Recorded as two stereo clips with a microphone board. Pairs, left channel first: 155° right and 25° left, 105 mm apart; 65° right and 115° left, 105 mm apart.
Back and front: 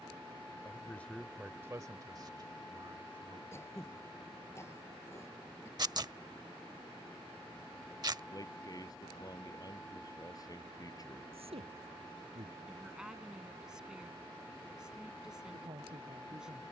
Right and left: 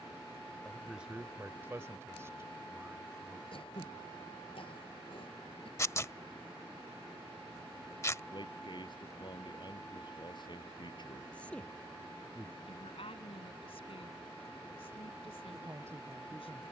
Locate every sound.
0.7 s a man speaking: 160° right; by 3.4 s 50° left
3.5 s throat clearing: 95° right
5.8 s tearing paper: 15° right
8.3 s a man speaking: 110° right
11.3 s a man speaking: 10° left
12.7 s a woman speaking: 60° right
15.5 s a woman speaking: 50° left